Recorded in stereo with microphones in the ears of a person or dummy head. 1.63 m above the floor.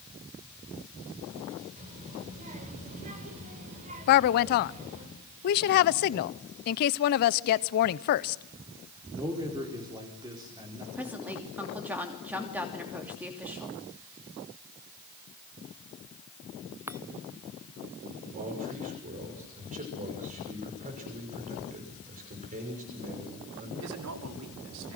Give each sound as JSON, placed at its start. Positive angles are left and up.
{"t": 1.8, "sound": "a child speaking", "side_deg": -40, "distance_m": 5.0}
{"t": 4.1, "sound": "a woman speaking", "side_deg": 50, "distance_m": 0.6}
{"t": 9.1, "sound": "a man speaking", "side_deg": -15, "distance_m": 4.0}
{"t": 10.9, "sound": "a woman speaking", "side_deg": -5, "distance_m": 3.0}
{"t": 16.9, "sound": "a chime", "side_deg": -15, "distance_m": 0.7}
{"t": 18.4, "sound": "a man speaking", "side_deg": -35, "distance_m": 6.0}
{"t": 23.8, "sound": "a man speaking", "side_deg": -80, "distance_m": 3.0}